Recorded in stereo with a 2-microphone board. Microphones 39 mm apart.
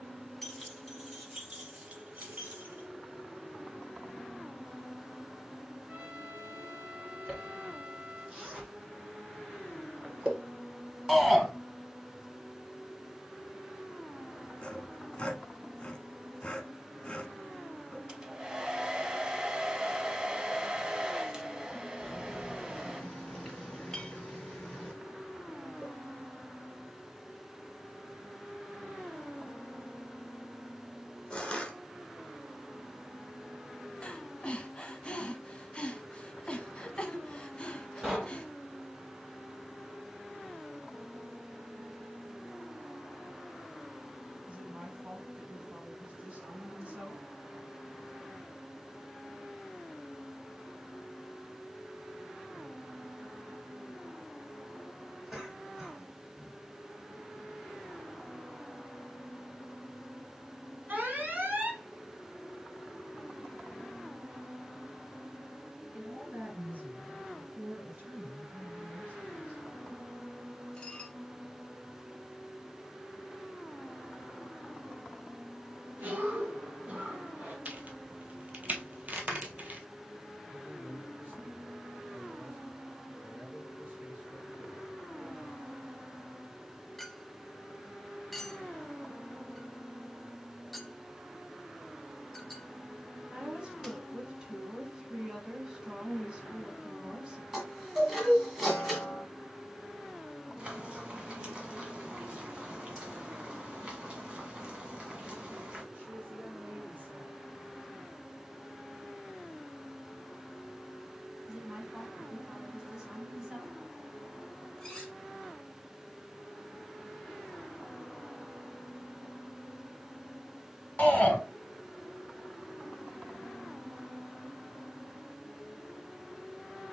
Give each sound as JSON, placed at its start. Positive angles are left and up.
{"t": 0.4, "sound": "keys jangling", "side_deg": 5, "distance_m": 2.0}
{"t": 5.9, "sound": "a trumpet", "side_deg": -45, "distance_m": 1.3}
{"t": 7.3, "sound": "a zipper", "side_deg": -20, "distance_m": 1.7}
{"t": 11.1, "sound": "a shout", "side_deg": 0, "distance_m": 1.1}
{"t": 14.6, "sound": "sawing", "side_deg": 30, "distance_m": 0.8}
{"t": 18.1, "sound": "a hair dryer", "side_deg": -15, "distance_m": 0.6}
{"t": 22.0, "sound": "boiling", "side_deg": 15, "distance_m": 2.5}
{"t": 23.9, "sound": "a clink", "side_deg": 20, "distance_m": 0.9}
{"t": 25.8, "sound": "a pop", "side_deg": 20, "distance_m": 0.9}
{"t": 31.3, "sound": "crushing", "side_deg": 30, "distance_m": 1.1}
{"t": 34.0, "sound": "breathing", "side_deg": 30, "distance_m": 0.6}
{"t": 38.0, "sound": "knocking", "side_deg": -5, "distance_m": 1.6}
{"t": 44.5, "sound": "a woman speaking", "side_deg": -30, "distance_m": 1.7}
{"t": 55.3, "sound": "a cough", "side_deg": -10, "distance_m": 3.0}
{"t": 60.9, "sound": "an alarm", "side_deg": -45, "distance_m": 1.6}
{"t": 65.9, "sound": "a woman speaking", "side_deg": -45, "distance_m": 3.0}
{"t": 70.8, "sound": "dishes clattering", "side_deg": 25, "distance_m": 1.1}
{"t": 76.0, "sound": "a cough", "side_deg": -40, "distance_m": 1.4}
{"t": 77.7, "sound": "a crack", "side_deg": -40, "distance_m": 1.1}
{"t": 80.5, "sound": "a man speaking", "side_deg": -35, "distance_m": 3.0}
{"t": 87.0, "sound": "a clink", "side_deg": 5, "distance_m": 0.6}
{"t": 93.3, "sound": "a woman speaking", "side_deg": -20, "distance_m": 1.1}
{"t": 97.5, "sound": "a chime", "side_deg": -5, "distance_m": 1.8}
{"t": 100.6, "sound": "frying", "side_deg": -25, "distance_m": 1.5}
{"t": 105.9, "sound": "a woman speaking", "side_deg": -40, "distance_m": 2.5}
{"t": 111.5, "sound": "a woman speaking", "side_deg": -15, "distance_m": 1.0}
{"t": 114.8, "sound": "cutlery clinking", "side_deg": 15, "distance_m": 2.5}
{"t": 121.0, "sound": "a shout", "side_deg": 40, "distance_m": 1.4}